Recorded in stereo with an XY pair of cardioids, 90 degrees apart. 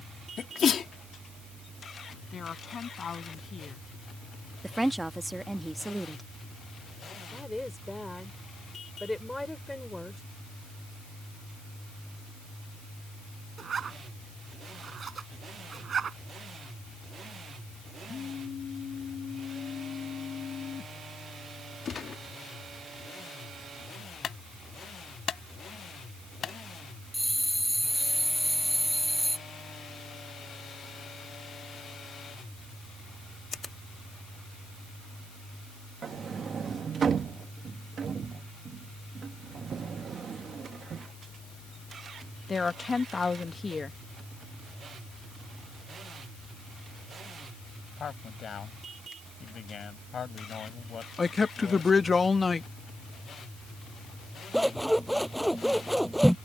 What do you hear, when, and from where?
0.4 s a sneeze: 55° left
2.3 s a woman speaking: 50° left
4.6 s a woman speaking: 15° right
7.3 s a woman speaking: 10° left
13.6 s a zipper: 50° right
18.1 s a phone buzzing: 50° left
21.9 s a gunshot: 55° left
24.2 s a clunk: 55° left
27.1 s a bell: 5° right
33.5 s a finger snap: 40° left
36.0 s a sliding door: 55° right
42.5 s a woman speaking: 30° left
48.0 s a man speaking: 55° left
51.2 s a man speaking: 30° left
54.5 s scissors: 5° right